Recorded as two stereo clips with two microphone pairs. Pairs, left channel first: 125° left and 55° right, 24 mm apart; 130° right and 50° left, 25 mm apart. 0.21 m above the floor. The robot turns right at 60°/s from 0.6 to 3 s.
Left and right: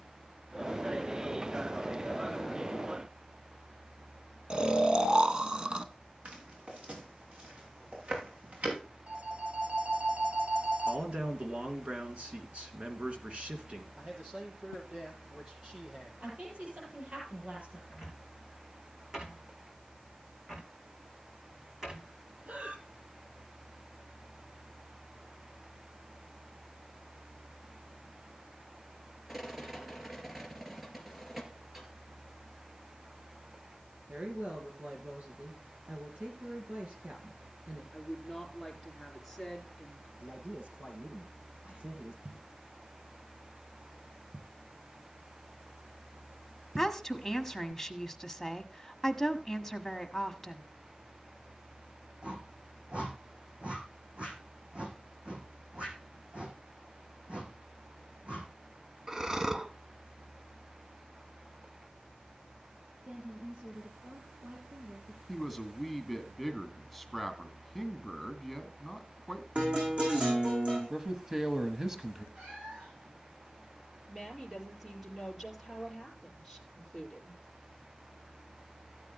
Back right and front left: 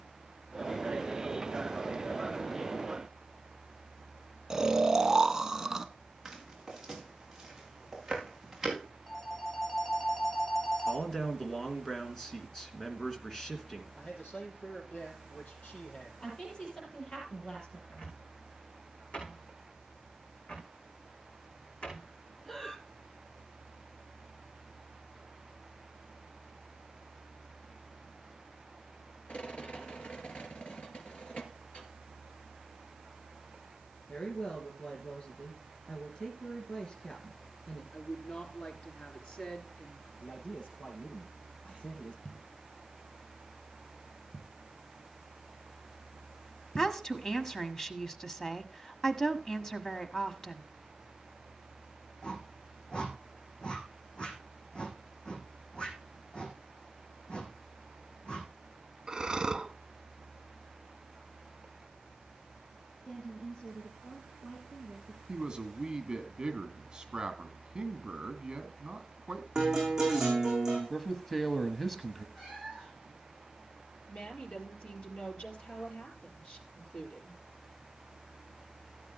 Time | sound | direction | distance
4.5 | snoring | 20° right | 0.8 m
6.2 | footsteps | 35° right | 4 m
9.1 | a phone ringing | 40° right | 3.5 m
10.9 | a man speaking | 65° right | 3 m
13.9 | a man speaking | 105° right | 7 m
16.2 | a woman speaking | 80° right | 6 m
17.9 | a cupboard door | 120° right | 5.5 m
22.4 | breathing | 50° right | 1.6 m
29.3 | a rattle | 135° right | 2 m
34.1 | a woman speaking | 80° right | 3 m
37.9 | a woman speaking | 150° right | 3.5 m
40.2 | a man speaking | 100° right | 7 m
42.2 | a thud | 85° right | 1.6 m
46.8 | a woman speaking | 165° right | 1.2 m
52.2 | a whoosh | 85° right | 3 m
59.1 | breathing | straight ahead | 0.7 m
63.0 | a woman speaking | 80° right | 1.8 m
65.3 | a man speaking | 35° left | 2.0 m
69.5 | a guitar | 20° right | 5 m
70.9 | a man speaking | 50° right | 1.0 m
72.3 | a cat meowing | 50° right | 7.5 m
74.1 | a woman speaking | 130° right | 4.5 m